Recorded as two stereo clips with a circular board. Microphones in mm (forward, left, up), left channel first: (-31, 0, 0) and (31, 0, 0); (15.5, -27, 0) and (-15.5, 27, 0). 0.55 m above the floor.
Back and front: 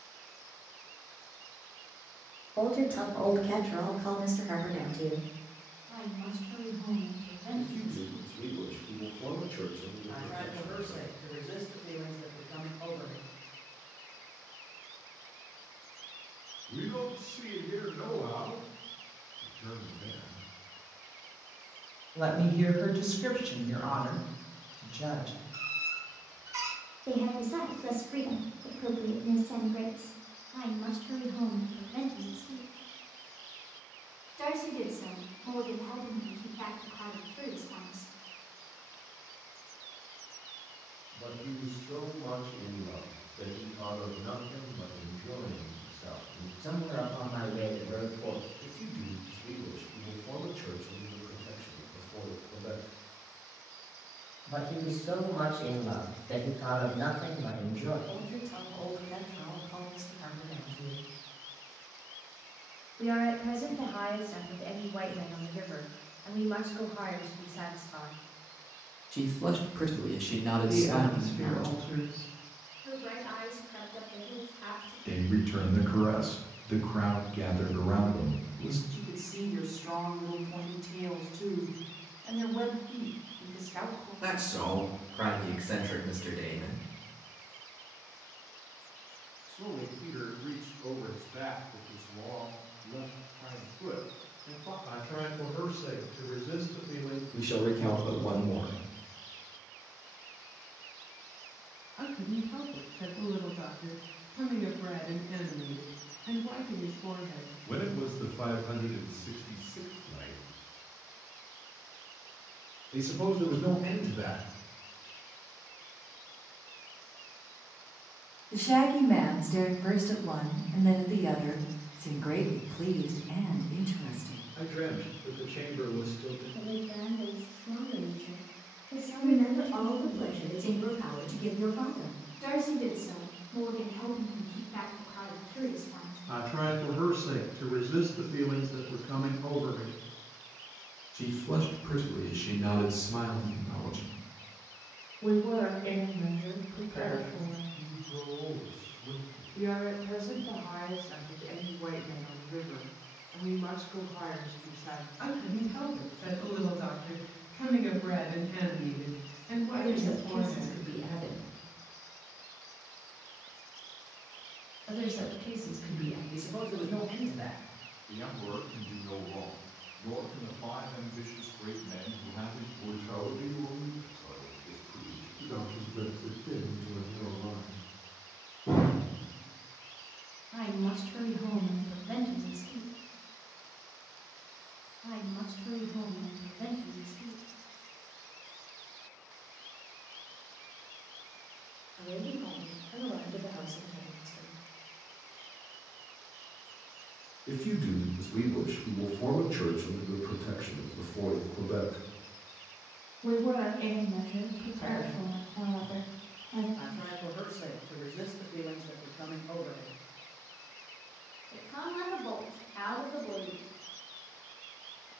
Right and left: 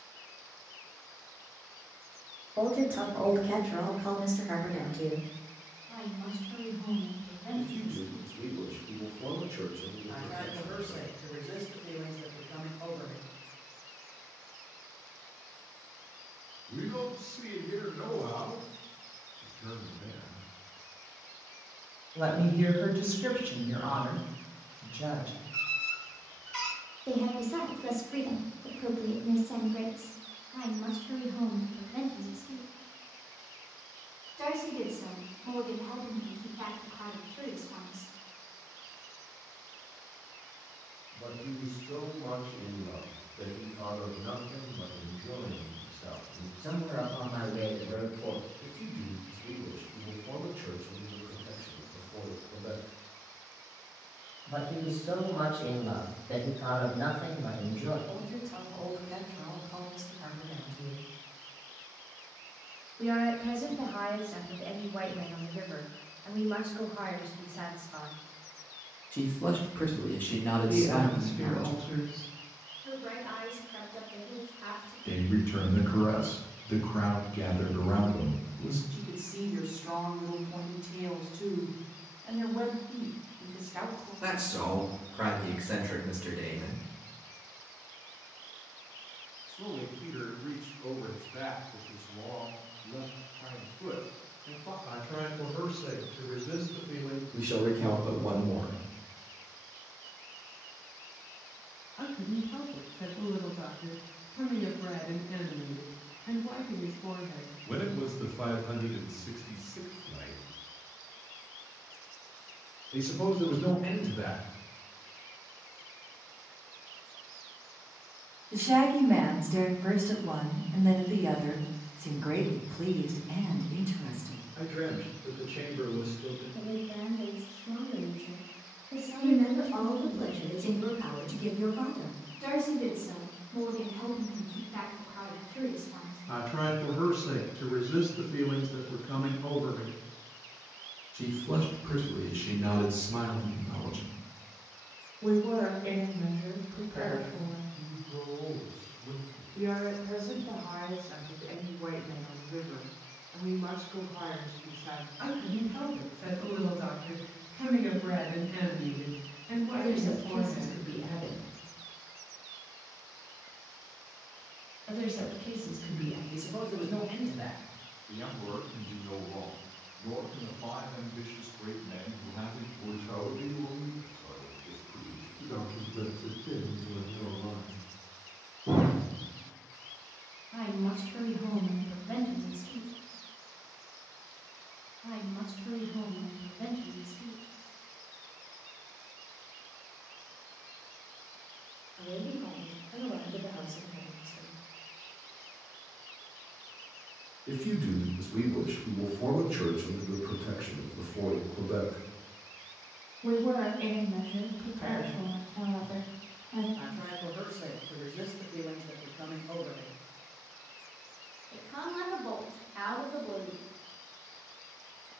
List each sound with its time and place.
2.6 s a woman speaking: 150° left, 1.0 m; by 5.2 s straight ahead, 1.1 m
5.9 s a woman speaking: 10° left, 1.3 m
7.5 s a man speaking: 130° left, 0.9 m
10.1 s a man speaking: 135° right, 1.1 m
16.7 s a man speaking: 160° left, 1.7 m
22.1 s a woman speaking: 75° left, 0.8 m
25.5 s a squeak: 10° left, 0.8 m
27.1 s a woman speaking: 35° left, 0.7 m
30.5 s a woman speaking: 60° left, 0.6 m
34.4 s a woman speaking: 140° left, 1.6 m
41.1 s a man speaking: 175° left, 1.8 m
46.6 s a man speaking: straight behind, 1.7 m
48.6 s a man speaking: 85° left, 0.8 m
54.5 s a man speaking: 90° left, 1.3 m
58.1 s a woman speaking: 165° right, 1.6 m
63.0 s a woman speaking: 165° left, 1.0 m
69.1 s a man speaking: 95° right, 0.7 m
70.7 s a woman speaking: 135° right, 0.7 m
72.8 s a woman speaking: 130° left, 1.2 m
75.0 s a man speaking: 90° right, 0.8 m
78.9 s a woman speaking: 100° left, 0.7 m
84.2 s a man speaking: 60° left, 0.7 m
89.5 s a man speaking: 10° right, 1.0 m
94.8 s a man speaking: 145° right, 1.1 m
97.3 s a man speaking: 175° left, 1.4 m
102.0 s a woman speaking: 40° right, 1.1 m
107.7 s a man speaking: 160° right, 0.6 m
112.9 s a man speaking: straight ahead, 0.9 m
118.5 s a woman speaking: 145° left, 0.8 m
124.5 s a man speaking: 170° left, 1.6 m
126.5 s a woman speaking: straight behind, 0.7 m
129.2 s a woman speaking: 140° left, 1.5 m
132.4 s a woman speaking: 125° right, 1.1 m
136.3 s a man speaking: 35° right, 1.0 m
141.1 s a man speaking: 165° left, 1.6 m
145.2 s a woman speaking: 150° left, 1.6 m
147.7 s a man speaking: straight behind, 1.7 m
149.6 s a woman speaking: 150° left, 1.1 m
155.2 s a woman speaking: straight behind, 1.8 m
159.8 s a woman speaking: 130° right, 0.9 m
164.9 s a woman speaking: 65° left, 1.1 m
166.3 s a man speaking: 65° left, 0.6 m
168.1 s a man speaking: 175° left, 0.7 m
172.7 s a man speaking: 85° right, 1.2 m
175.4 s a man speaking: 60° right, 0.9 m
178.7 s a thud: 140° left, 0.8 m
180.5 s a woman speaking: 70° right, 0.8 m
185.0 s a woman speaking: 165° right, 0.7 m
192.0 s a woman speaking: 90° right, 1.1 m
197.5 s a man speaking: 170° right, 1.4 m
203.2 s a woman speaking: 175° left, 1.0 m
206.8 s a man speaking: 150° left, 0.9 m
211.5 s a woman speaking: 160° right, 1.0 m